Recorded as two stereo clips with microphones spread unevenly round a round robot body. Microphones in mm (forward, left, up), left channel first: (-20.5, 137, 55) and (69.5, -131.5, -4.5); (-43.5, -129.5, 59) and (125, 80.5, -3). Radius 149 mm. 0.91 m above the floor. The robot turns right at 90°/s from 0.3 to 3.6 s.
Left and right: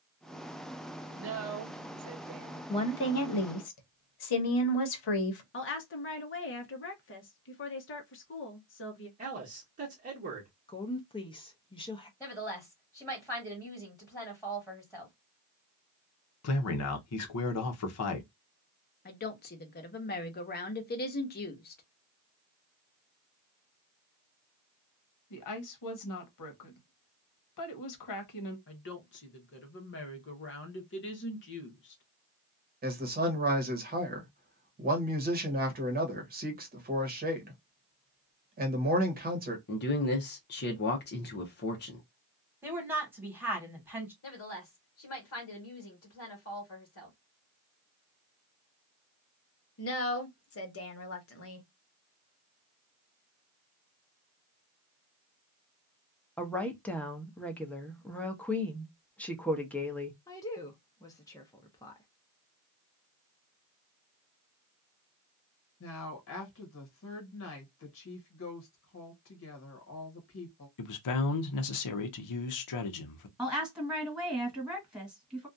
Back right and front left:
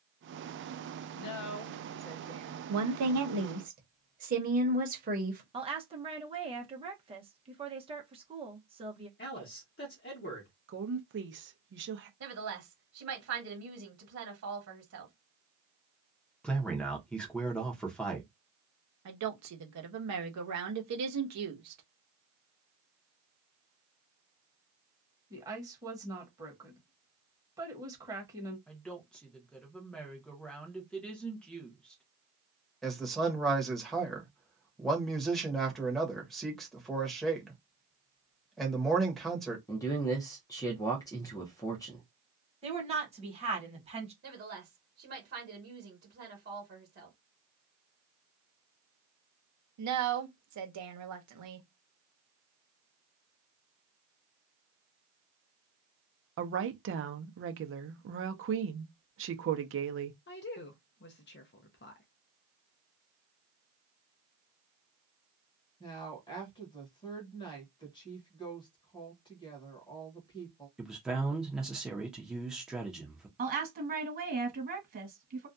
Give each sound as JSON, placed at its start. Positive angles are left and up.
{"t": 1.1, "sound": "a woman speaking", "azimuth_deg": -125, "distance_m": 0.7}
{"t": 2.7, "sound": "a woman speaking", "azimuth_deg": 25, "distance_m": 0.9}
{"t": 5.5, "sound": "a woman speaking", "azimuth_deg": 75, "distance_m": 0.9}
{"t": 9.2, "sound": "a man speaking", "azimuth_deg": -80, "distance_m": 1.1}
{"t": 10.7, "sound": "a woman speaking", "azimuth_deg": 30, "distance_m": 0.6}
{"t": 12.2, "sound": "a woman speaking", "azimuth_deg": 15, "distance_m": 1.3}
{"t": 16.4, "sound": "a man speaking", "azimuth_deg": 135, "distance_m": 0.7}
{"t": 19.1, "sound": "a woman speaking", "azimuth_deg": 50, "distance_m": 0.9}
{"t": 25.3, "sound": "a woman speaking", "azimuth_deg": 115, "distance_m": 1.0}
{"t": 28.7, "sound": "a woman speaking", "azimuth_deg": 125, "distance_m": 0.9}
{"t": 32.8, "sound": "a man speaking", "azimuth_deg": -30, "distance_m": 1.0}
{"t": 39.7, "sound": "a man speaking", "azimuth_deg": 140, "distance_m": 0.7}
{"t": 42.6, "sound": "a woman speaking", "azimuth_deg": 0, "distance_m": 1.4}
{"t": 44.2, "sound": "a woman speaking", "azimuth_deg": 75, "distance_m": 1.2}
{"t": 49.8, "sound": "a woman speaking", "azimuth_deg": 65, "distance_m": 0.9}
{"t": 56.4, "sound": "a woman speaking", "azimuth_deg": 20, "distance_m": 0.7}
{"t": 60.3, "sound": "a woman speaking", "azimuth_deg": -160, "distance_m": 0.6}
{"t": 65.8, "sound": "a woman speaking", "azimuth_deg": 150, "distance_m": 1.0}
{"t": 70.8, "sound": "a man speaking", "azimuth_deg": 130, "distance_m": 0.6}
{"t": 73.4, "sound": "a woman speaking", "azimuth_deg": 10, "distance_m": 1.6}